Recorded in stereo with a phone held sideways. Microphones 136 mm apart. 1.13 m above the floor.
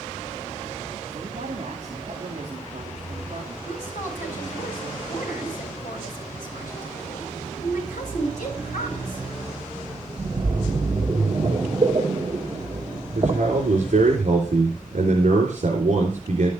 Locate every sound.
1.1 s a man speaking: 45° right (ahead or behind), 2 m
3.6 s a woman speaking: 75° left (ahead or behind), 4.5 m
10.2 s a splash: 30° right (ahead or behind), 2 m
13.1 s a man speaking: 65° right (ahead or behind), 3.5 m